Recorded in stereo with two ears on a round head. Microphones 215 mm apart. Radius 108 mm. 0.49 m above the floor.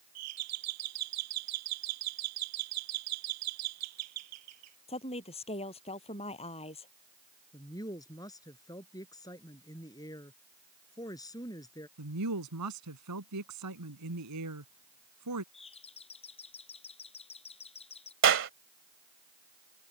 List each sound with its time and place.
0.1 s a doorbell: 75° right (ahead or behind)
4.9 s a woman speaking: 25° left (ahead or behind)
7.5 s a woman speaking: 15° left (ahead or behind)
12.0 s a woman speaking: 75° right (ahead or behind)
15.5 s a doorbell: 25° left (ahead or behind)
18.2 s a clap: 50° right (ahead or behind)